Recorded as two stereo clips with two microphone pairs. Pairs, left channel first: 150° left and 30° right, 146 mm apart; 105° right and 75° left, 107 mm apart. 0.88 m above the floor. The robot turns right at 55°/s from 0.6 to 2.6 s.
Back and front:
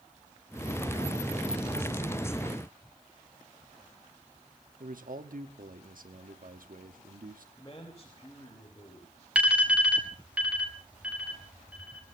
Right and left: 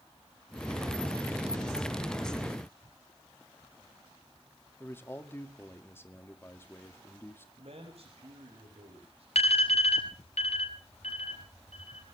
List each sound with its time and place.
4.8 s a man speaking: 35° right, 1.7 m
7.5 s a man speaking: 85° left, 5 m
9.3 s an alarm: 110° right, 5 m